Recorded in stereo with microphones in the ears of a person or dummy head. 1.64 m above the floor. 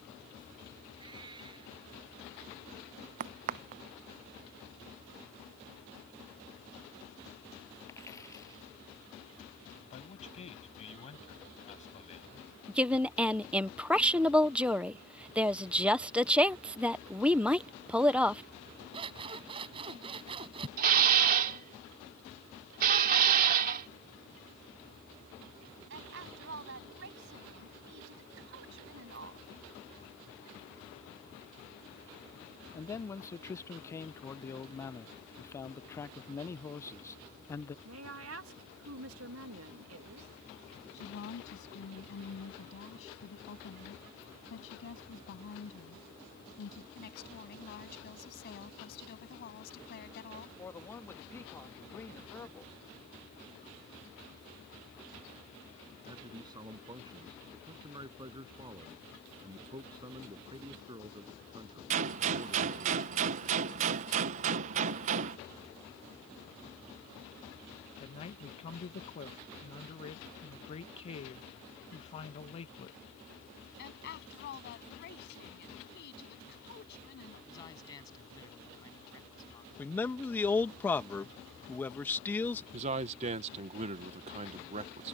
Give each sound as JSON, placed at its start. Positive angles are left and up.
{"t": 1.0, "sound": "a cat meowing", "side_deg": -30}
{"t": 3.2, "sound": "a crack", "side_deg": -45}
{"t": 7.9, "sound": "a dropped coin", "side_deg": 20}
{"t": 9.9, "sound": "a man speaking", "side_deg": 40}
{"t": 12.7, "sound": "a woman speaking", "side_deg": -10}
{"t": 18.9, "sound": "scissors", "side_deg": -35}
{"t": 20.8, "sound": "dishes clattering", "side_deg": -55}
{"t": 25.9, "sound": "a woman speaking", "side_deg": -65}
{"t": 32.8, "sound": "a man speaking", "side_deg": 20}
{"t": 37.9, "sound": "a woman speaking", "side_deg": -85}
{"t": 40.9, "sound": "a woman speaking", "side_deg": 75}
{"t": 47.0, "sound": "a woman speaking", "side_deg": 55}
{"t": 50.6, "sound": "a man speaking", "side_deg": 15}
{"t": 56.1, "sound": "a man speaking", "side_deg": -30}
{"t": 61.9, "sound": "a gunshot", "side_deg": -35}
{"t": 68.0, "sound": "a man speaking", "side_deg": 40}
{"t": 73.8, "sound": "a woman speaking", "side_deg": 60}
{"t": 77.5, "sound": "a man speaking", "side_deg": 20}
{"t": 79.8, "sound": "a man speaking", "side_deg": 10}
{"t": 82.7, "sound": "a man speaking", "side_deg": -40}